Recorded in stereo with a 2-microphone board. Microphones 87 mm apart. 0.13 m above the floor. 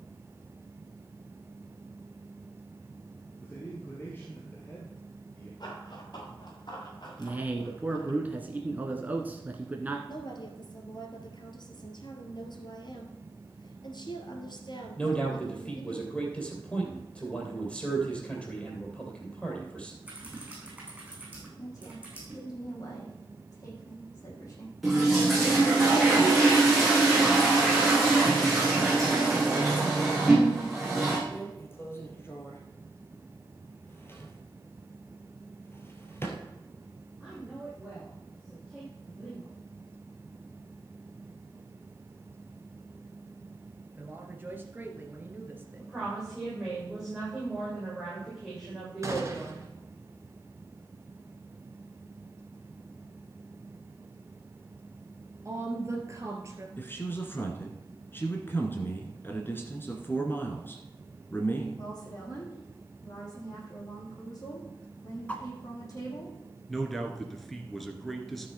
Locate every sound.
3.4 s a man speaking: 25° left (ahead or behind), 2 m
5.6 s running footsteps: 50° left (ahead or behind), 5.5 m; by 8.2 s 55° left (ahead or behind), 3.5 m
7.2 s a man speaking: 20° right (ahead or behind), 1.1 m
10.1 s a woman speaking: 55° left (ahead or behind), 2 m
15.0 s a man speaking: 15° left (ahead or behind), 2.5 m
20.0 s typing on a keyboard: 15° right (ahead or behind), 5 m
21.6 s a woman speaking: 40° left (ahead or behind), 5.5 m
24.8 s a toilet flushing: centre (ahead or behind), 3.5 m
31.3 s a drawer: 25° left (ahead or behind), 1.7 m
37.2 s a woman speaking: centre (ahead or behind), 5.5 m
43.9 s a man speaking: 25° right (ahead or behind), 1.9 m
45.8 s a woman speaking: centre (ahead or behind), 6.5 m
49.0 s a gunshot: 35° right (ahead or behind), 1.8 m
55.5 s a woman speaking: 35° right (ahead or behind), 2 m
56.8 s a man speaking: 25° left (ahead or behind), 1.7 m
61.8 s a woman speaking: 45° left (ahead or behind), 6 m
65.3 s a whoosh: 15° left (ahead or behind), 1.2 m
66.7 s a man speaking: centre (ahead or behind), 1.6 m